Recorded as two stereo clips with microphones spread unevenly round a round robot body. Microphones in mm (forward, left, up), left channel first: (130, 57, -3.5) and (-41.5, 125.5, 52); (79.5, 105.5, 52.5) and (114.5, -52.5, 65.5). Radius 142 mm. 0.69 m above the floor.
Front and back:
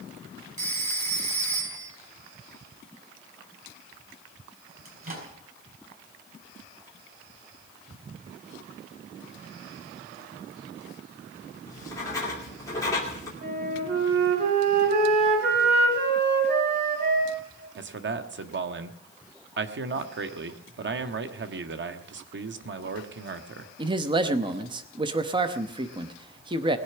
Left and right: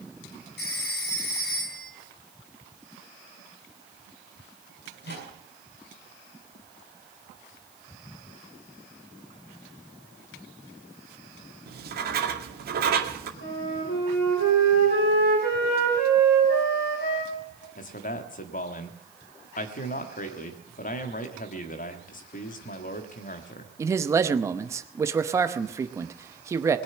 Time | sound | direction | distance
0.6 | a phone ringing | 105° left | 5 m
4.8 | a microwave | 115° left | 6 m
11.7 | writing | 85° right | 2 m
13.4 | a flute | 120° left | 5.5 m
17.8 | a man speaking | 130° left | 1.3 m
23.8 | a man speaking | 130° right | 0.8 m